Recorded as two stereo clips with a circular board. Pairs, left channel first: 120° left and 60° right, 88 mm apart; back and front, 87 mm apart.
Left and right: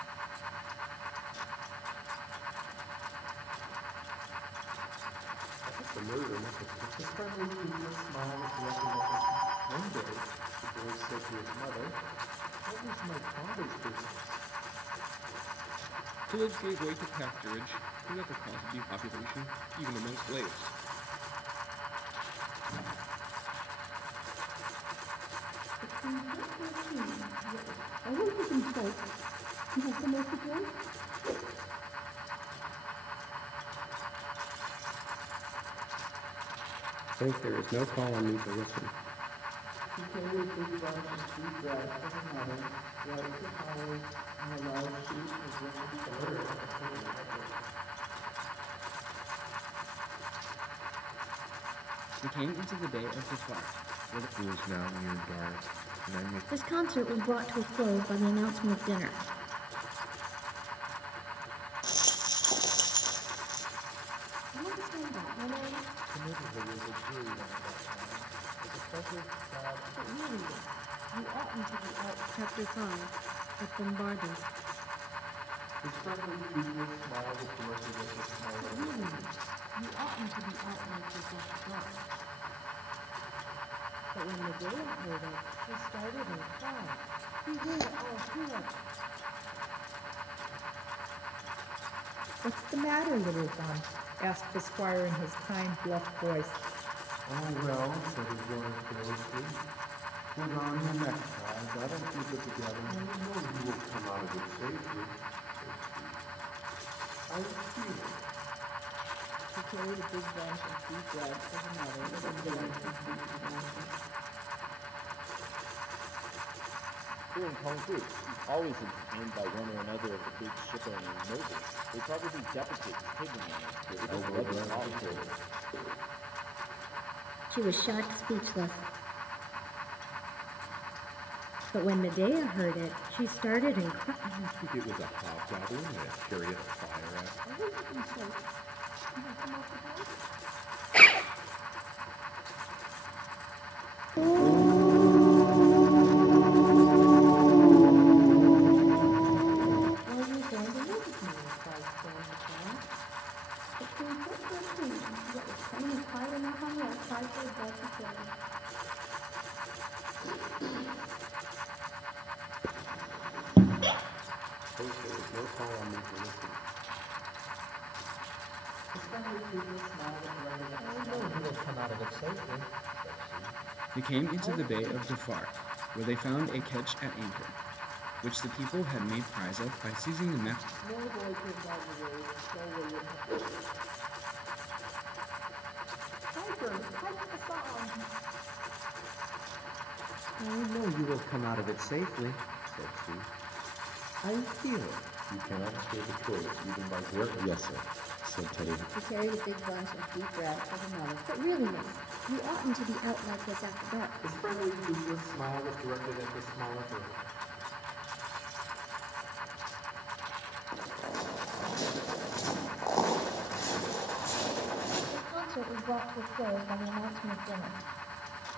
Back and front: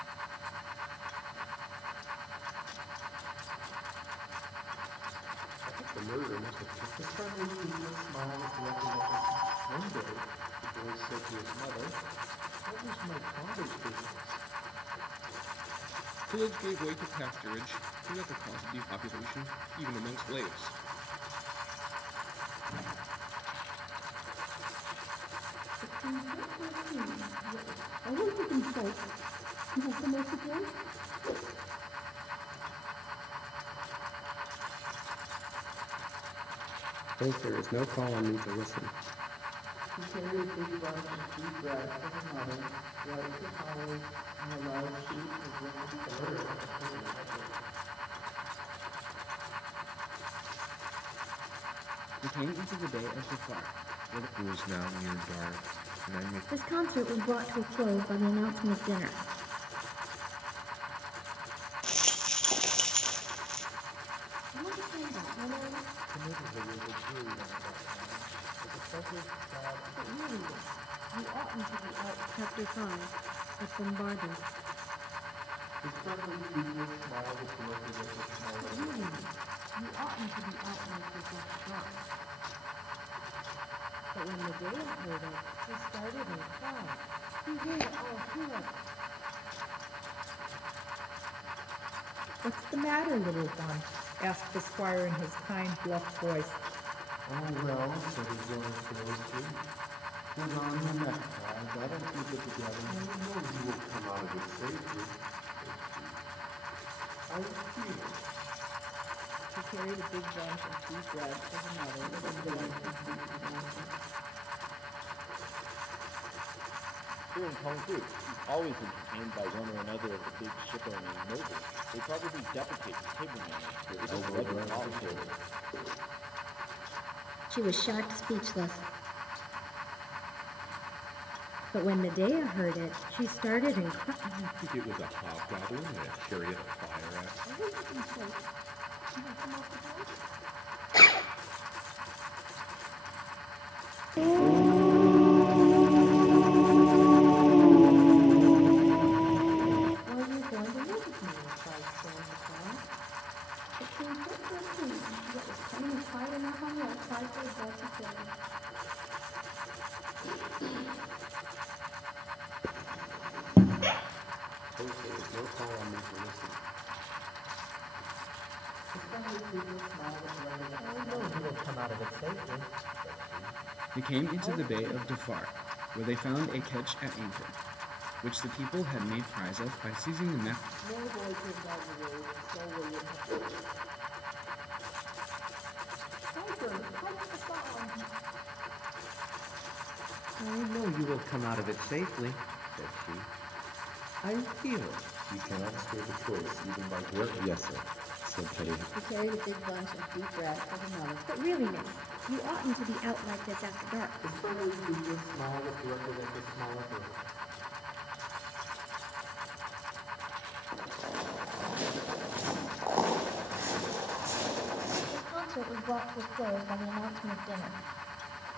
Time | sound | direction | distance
5.7 | a man speaking | 15° right | 3 m
7.0 | a man speaking | 60° left | 5.5 m
8.4 | a phone ringing | 15° right | 8 m
9.7 | a man speaking | 170° left | 4 m
16.3 | a man speaking | 105° right | 1.2 m
22.7 | a door slam | 80° left | 10 m
25.8 | a woman speaking | 105° left | 4.5 m
28.1 | a man speaking | 145° left | 3 m
31.2 | a whoosh | 150° right | 3 m
37.2 | a man speaking | 175° left | 1.3 m
40.0 | a woman speaking | 80° left | 5.5 m
45.8 | a man speaking | 145° left | 8.5 m
52.2 | a man speaking | 165° right | 1.1 m
54.4 | a man speaking | 85° left | 1.5 m
56.5 | a woman speaking | 5° left | 1.5 m
61.8 | a rattle | 100° left | 1.4 m
64.5 | a woman speaking | 10° right | 6.5 m
66.1 | a man speaking | 155° right | 4 m
70.0 | a woman speaking | 35° right | 2.5 m
72.3 | a woman speaking | 140° right | 1.2 m
75.8 | a man speaking | 35° left | 8.5 m
78.6 | a woman speaking | 50° right | 4 m
84.2 | a woman speaking | 125° right | 2.5 m
87.6 | tearing paper | 115° left | 1.0 m
92.4 | a woman speaking | 45° right | 1.3 m
97.3 | a man speaking | straight behind | 6 m
102.8 | a man speaking | 55° left | 7 m
109.6 | a woman speaking | 120° left | 1.8 m
112.0 | a woman speaking | 15° right | 6.5 m
117.3 | a man speaking | 115° right | 2 m
123.9 | a man speaking | 150° left | 6 m
125.7 | footsteps | 140° left | 7.5 m
127.5 | a woman speaking | 110° right | 1.9 m
131.7 | a woman speaking | 150° left | 1.3 m
134.2 | a man speaking | 80° left | 1.8 m
137.4 | a man speaking | 25° right | 4.5 m
140.9 | a zipper | 170° right | 0.8 m
144.2 | singing | 90° left | 1.5 m
150.1 | a woman speaking | 135° left | 4 m
153.8 | a woman speaking | 45° left | 5 m
160.2 | throat clearing | 155° left | 3.5 m
162.6 | a squeak | 55° right | 1.4 m
164.8 | a man speaking | 5° left | 4 m
168.9 | a man speaking | 160° left | 8 m
170.8 | a man speaking | 65° right | 3.5 m
173.9 | a man speaking | 55° left | 1.2 m
180.7 | a woman speaking | 130° left | 3 m
183.3 | a whoosh | 5° left | 6.5 m
186.3 | a woman speaking | 170° right | 5.5 m
190.4 | a man speaking | 115° left | 1.8 m
195.3 | a man speaking | 50° left | 4 m
197.4 | a man speaking | 120° left | 1.9 m
198.9 | a woman speaking | 155° left | 2.5 m
201.3 | a woman speaking | 55° right | 2.5 m
204.2 | a man speaking | 160° right | 6.5 m
210.7 | footsteps | 75° left | 8.5 m
215.1 | a woman speaking | 85° right | 3 m